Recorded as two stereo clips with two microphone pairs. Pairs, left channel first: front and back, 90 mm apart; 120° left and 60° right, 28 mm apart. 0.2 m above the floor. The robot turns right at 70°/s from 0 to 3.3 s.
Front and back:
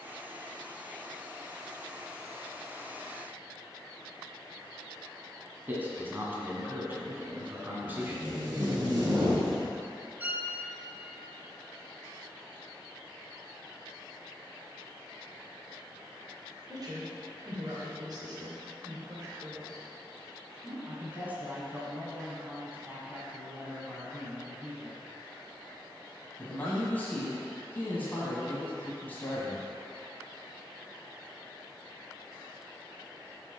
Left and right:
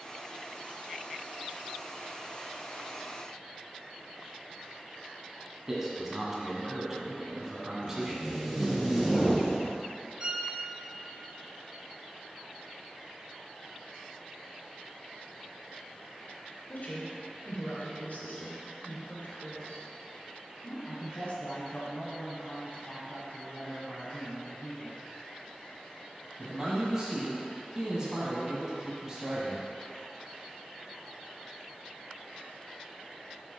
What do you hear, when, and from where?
5.7 s a man speaking: 125° right, 1.8 m
7.9 s tape being pulled: 140° right, 2.5 m
10.2 s a violin: 115° right, 1.3 m
16.7 s a woman speaking: 140° left, 2.5 m
20.9 s a man speaking: 120° left, 1.9 m
26.4 s a man speaking: 35° right, 1.5 m